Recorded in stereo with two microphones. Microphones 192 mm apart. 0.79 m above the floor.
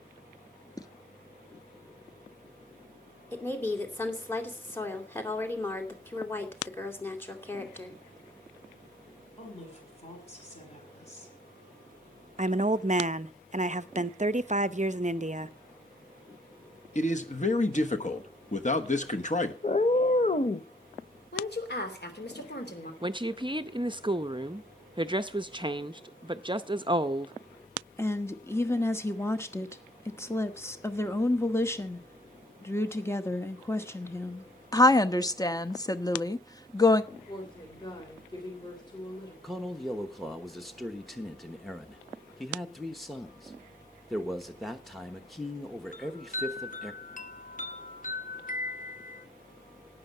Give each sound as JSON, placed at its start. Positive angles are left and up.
{"t": 0.8, "sound": "footsteps", "side_deg": 20, "distance_m": 0.8}
{"t": 3.3, "sound": "a woman speaking", "side_deg": 10, "distance_m": 2.5}
{"t": 9.4, "sound": "a woman speaking", "side_deg": 35, "distance_m": 6.0}
{"t": 12.4, "sound": "a woman speaking", "side_deg": -40, "distance_m": 0.5}
{"t": 16.9, "sound": "a man speaking", "side_deg": 40, "distance_m": 1.1}
{"t": 19.6, "sound": "a cat meowing", "side_deg": 40, "distance_m": 0.6}
{"t": 21.3, "sound": "a woman speaking", "side_deg": 60, "distance_m": 3.0}
{"t": 23.0, "sound": "a woman speaking", "side_deg": -25, "distance_m": 0.5}
{"t": 28.0, "sound": "a woman speaking", "side_deg": 15, "distance_m": 1.1}
{"t": 34.7, "sound": "a woman speaking", "side_deg": 20, "distance_m": 0.8}
{"t": 37.1, "sound": "a woman speaking", "side_deg": 20, "distance_m": 3.0}
{"t": 39.4, "sound": "a man speaking", "side_deg": 0, "distance_m": 1.1}
{"t": 45.9, "sound": "a chime", "side_deg": 45, "distance_m": 1.0}